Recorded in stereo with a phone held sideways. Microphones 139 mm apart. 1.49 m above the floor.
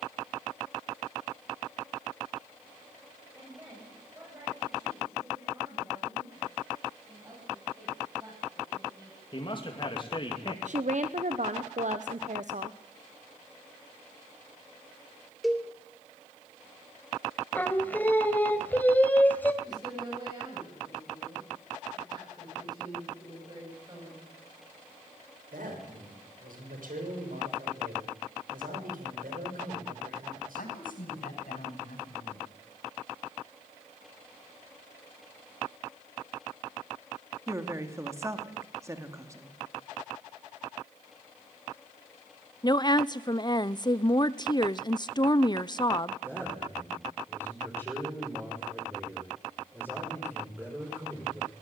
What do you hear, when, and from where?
3.4 s a woman speaking: 15° right (ahead or behind), 9 m; by 9.2 s 25° right (ahead or behind), 13.5 m
9.3 s a man speaking: 35° left (ahead or behind), 2.5 m
10.7 s a woman speaking: 60° right (ahead or behind), 0.9 m
15.4 s a cowbell: centre (ahead or behind), 3 m
17.6 s singing: 10° left (ahead or behind), 2 m
19.6 s a woman speaking: 30° right (ahead or behind), 8.5 m
25.5 s a man speaking: 80° right, 6.5 m
30.6 s a woman speaking: 75° left (ahead or behind), 9.5 m
37.5 s a woman speaking: 20° right (ahead or behind), 2.5 m
42.6 s a woman speaking: 30° left (ahead or behind), 0.6 m
46.2 s a man speaking: 15° right (ahead or behind), 6.5 m